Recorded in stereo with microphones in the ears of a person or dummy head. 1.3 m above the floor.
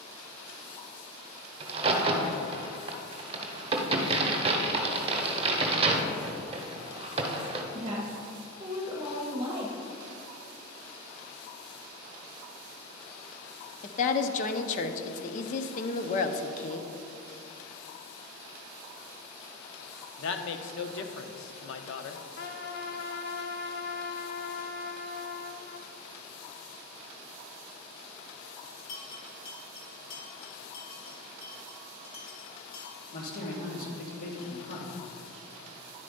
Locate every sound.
1.6 s a crack: 30° right (ahead or behind), 0.7 m
7.7 s a woman speaking: 35° right (ahead or behind), 1.0 m
13.8 s a woman speaking: 45° left (ahead or behind), 0.6 m
20.2 s a woman speaking: 75° left (ahead or behind), 0.8 m
22.4 s a trumpet: 60° left (ahead or behind), 0.7 m
28.6 s a bell: 75° left (ahead or behind), 2.5 m
33.1 s a man speaking: 55° left (ahead or behind), 1.8 m